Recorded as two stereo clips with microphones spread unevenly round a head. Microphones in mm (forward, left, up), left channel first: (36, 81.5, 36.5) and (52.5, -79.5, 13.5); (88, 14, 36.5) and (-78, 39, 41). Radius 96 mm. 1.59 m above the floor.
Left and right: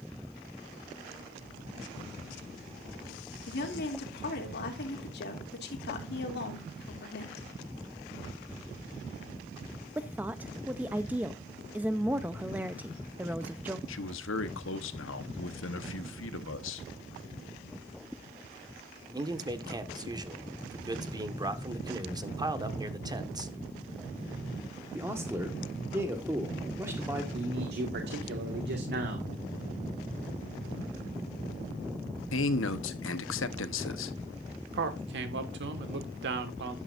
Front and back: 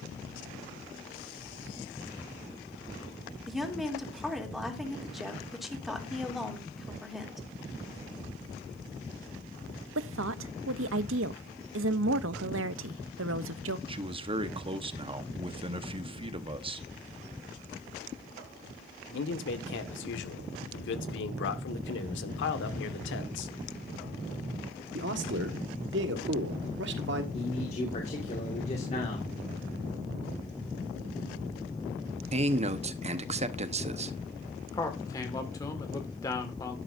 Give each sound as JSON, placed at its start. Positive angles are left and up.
{"t": 3.5, "sound": "a woman speaking", "azimuth_deg": 80, "distance_m": 2.5}
{"t": 9.9, "sound": "a woman speaking", "azimuth_deg": -170, "distance_m": 0.6}
{"t": 13.9, "sound": "a man speaking", "azimuth_deg": 110, "distance_m": 1.1}
{"t": 19.1, "sound": "a man speaking", "azimuth_deg": -20, "distance_m": 1.6}
{"t": 24.9, "sound": "a man speaking", "azimuth_deg": -160, "distance_m": 1.5}
{"t": 27.3, "sound": "a man speaking", "azimuth_deg": -65, "distance_m": 1.9}
{"t": 32.3, "sound": "a man speaking", "azimuth_deg": 120, "distance_m": 1.0}
{"t": 34.7, "sound": "a man speaking", "azimuth_deg": -80, "distance_m": 1.7}